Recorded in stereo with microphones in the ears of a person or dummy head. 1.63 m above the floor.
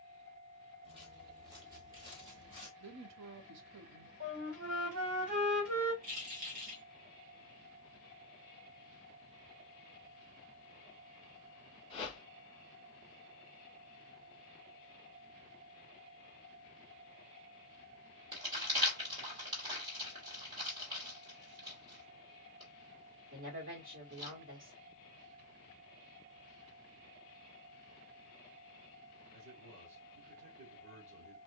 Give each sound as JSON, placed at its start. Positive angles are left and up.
{"t": 0.8, "sound": "footsteps", "side_deg": -5, "distance_m": 1.9}
{"t": 2.8, "sound": "a woman speaking", "side_deg": -60, "distance_m": 0.6}
{"t": 4.2, "sound": "a flute", "side_deg": -55, "distance_m": 1.6}
{"t": 6.0, "sound": "keys jangling", "side_deg": -35, "distance_m": 0.9}
{"t": 11.9, "sound": "a whoosh", "side_deg": 30, "distance_m": 1.1}
{"t": 18.3, "sound": "crumpling", "side_deg": -30, "distance_m": 1.7}
{"t": 23.3, "sound": "a woman speaking", "side_deg": -55, "distance_m": 1.3}
{"t": 29.3, "sound": "a man speaking", "side_deg": -40, "distance_m": 1.5}